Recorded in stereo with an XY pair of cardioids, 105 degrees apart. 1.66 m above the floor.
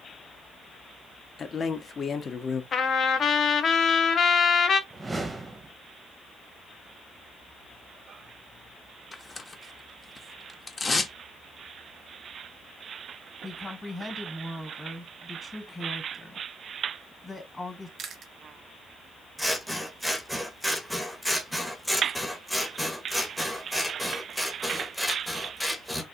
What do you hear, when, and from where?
1.4 s a man speaking: 45° left, 0.7 m
2.7 s a trumpet: 45° left, 0.6 m
4.9 s a whoosh: 20° right, 0.7 m
9.1 s tearing paper: 25° left, 0.7 m
13.4 s a woman speaking: 25° left, 1.2 m
18.0 s chewing: 55° right, 0.6 m
19.4 s scissors: 5° left, 0.7 m